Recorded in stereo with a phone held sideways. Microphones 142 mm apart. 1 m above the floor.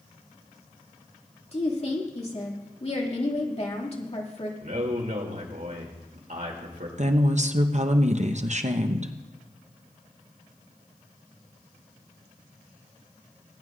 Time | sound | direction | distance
1.5 | a woman speaking | 45° left (ahead or behind) | 2 m
4.6 | a man speaking | 70° right (ahead or behind) | 2.5 m
7.0 | a woman speaking | 55° right (ahead or behind) | 0.8 m